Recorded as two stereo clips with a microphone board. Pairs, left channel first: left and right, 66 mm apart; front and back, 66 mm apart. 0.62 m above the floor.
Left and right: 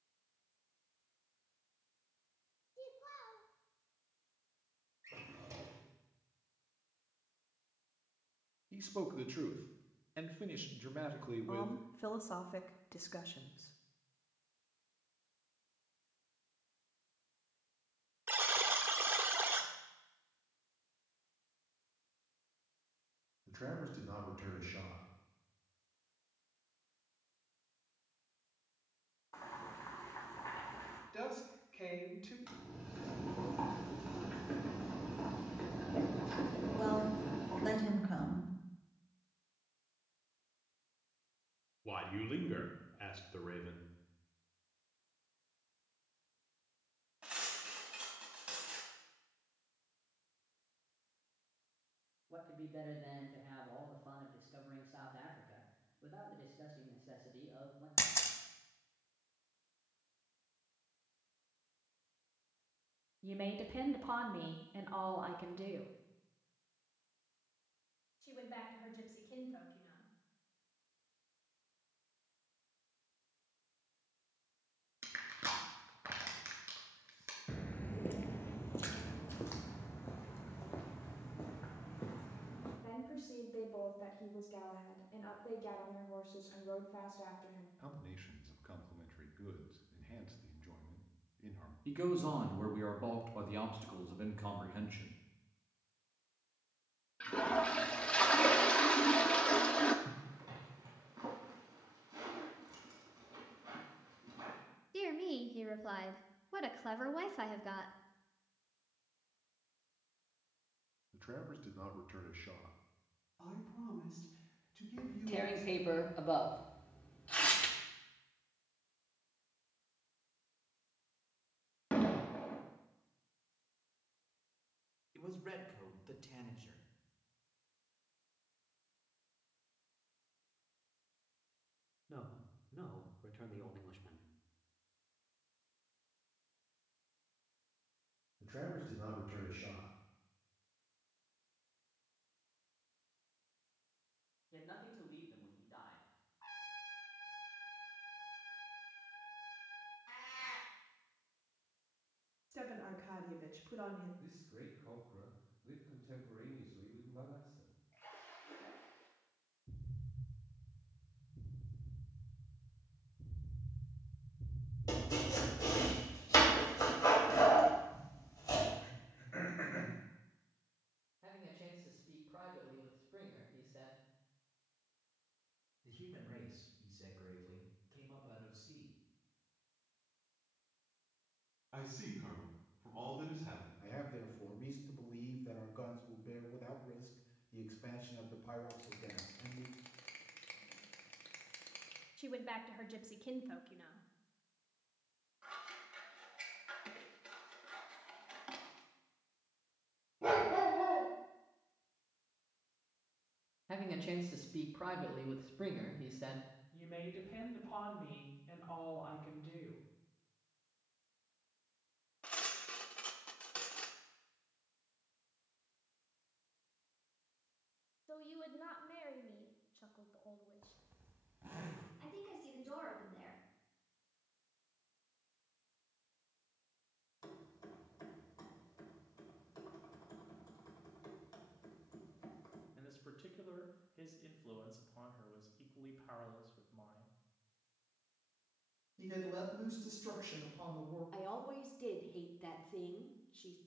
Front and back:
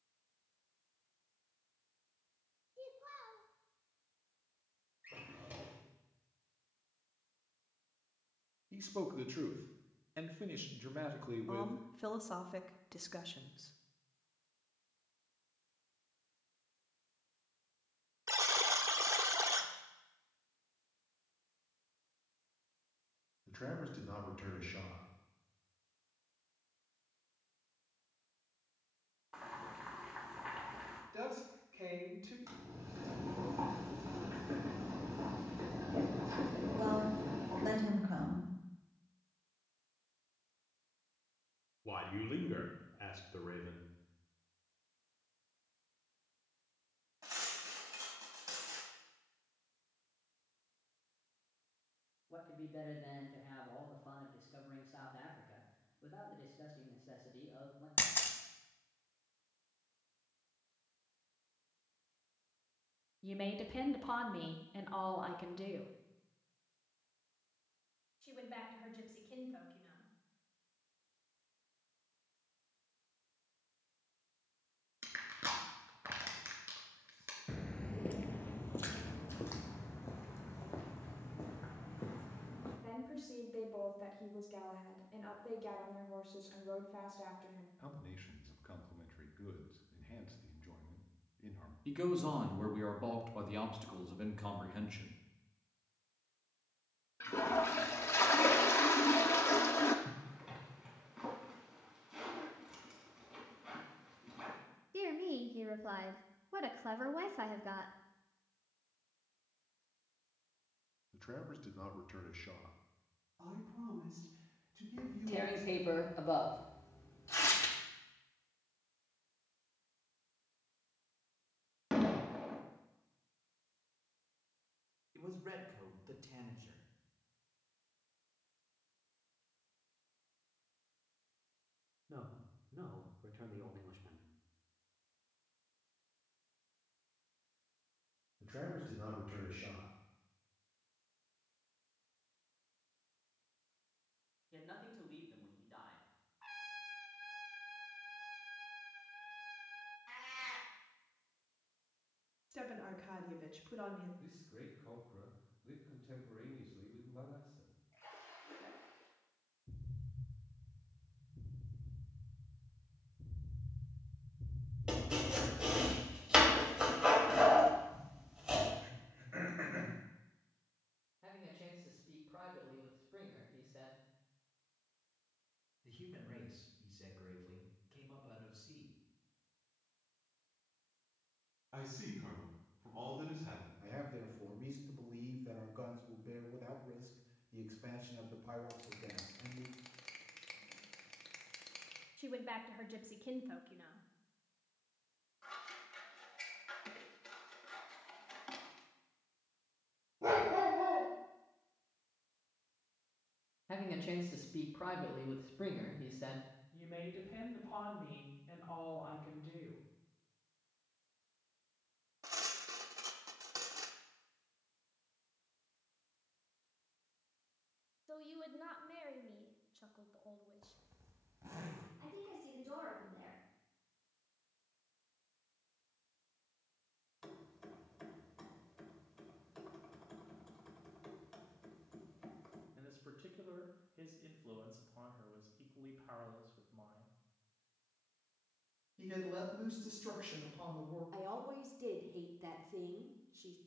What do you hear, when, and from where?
2.8 s a child speaking: 125° left, 1.2 m
5.0 s a drawer: 120° right, 1.5 m
8.7 s a man speaking: 140° right, 0.9 m
11.5 s a woman speaking: 80° left, 0.7 m
18.3 s a buzzer: 145° right, 0.7 m
23.5 s a man speaking: 70° right, 3 m
29.3 s boiling: 100° left, 2.5 m
31.1 s a woman speaking: 170° left, 3 m
32.5 s boiling: 160° right, 4 m
36.7 s a woman speaking: 175° right, 2.5 m
41.9 s a man speaking: 15° left, 1.3 m
47.2 s cutlery clinking: 160° right, 2 m
52.3 s a man speaking: 50° right, 2 m
58.0 s a camera shutter: 50° left, 0.9 m
63.2 s a woman speaking: 85° right, 0.9 m
68.2 s a woman speaking: 70° left, 3 m
75.0 s crushing: 135° right, 2 m
77.5 s footsteps: 80° left, 0.6 m; by 82.7 s 40° left, 3.5 m
82.8 s a woman speaking: 85° left, 1.7 m
87.8 s a man speaking: 40° right, 1.2 m
91.8 s a man speaking: 110° right, 1.3 m
97.2 s a toilet flushing: 25° left, 0.7 m
100.0 s a zipper: 100° right, 2.5 m
104.9 s a woman speaking: 175° right, 0.7 m
111.1 s a man speaking: 70° right, 1.0 m
113.4 s a woman speaking: straight behind, 3.5 m
115.0 s tearing paper: 25° left, 1.2 m
121.9 s an explosion: 105° left, 1.1 m
125.2 s a man speaking: 170° right, 1.7 m
132.1 s a man speaking: 175° left, 1.5 m
138.4 s a man speaking: 120° right, 2.5 m
144.5 s a man speaking: 80° left, 5 m
146.4 s a trumpet: 90° left, 1.0 m
150.1 s a cat meowing: 90° left, 2.5 m
152.5 s a woman speaking: 110° right, 1.9 m
154.2 s a man speaking: 90° right, 4.5 m
157.9 s a splash: 35° left, 5 m
159.7 s an explosion: 100° left, 5 m
164.9 s chopping: 105° left, 2.5 m
168.8 s throat clearing: 135° left, 3 m
171.2 s a man speaking: 115° right, 2 m
175.8 s a man speaking: 100° right, 4.5 m
181.7 s a man speaking: 145° right, 3 m
183.8 s a man speaking: 140° left, 2 m
188.7 s a finger snap: 70° left, 0.9 m
192.2 s a woman speaking: 150° right, 0.9 m
195.4 s scissors: 60° right, 1.0 m
200.2 s a dog barking: 160° right, 4 m
203.7 s a man speaking: 25° right, 1.0 m
206.7 s a woman speaking: 40° left, 2.5 m
212.2 s cutlery clinking: 160° left, 0.5 m
218.1 s a woman speaking: 95° left, 1.1 m
220.6 s a zipper: 145° right, 1.1 m
222.0 s a woman speaking: 165° right, 4 m
227.2 s keys jangling: 80° left, 1.5 m
232.8 s a man speaking: 175° right, 1.1 m
239.0 s a woman speaking: 110° right, 5 m
241.1 s a woman speaking: 155° left, 1.3 m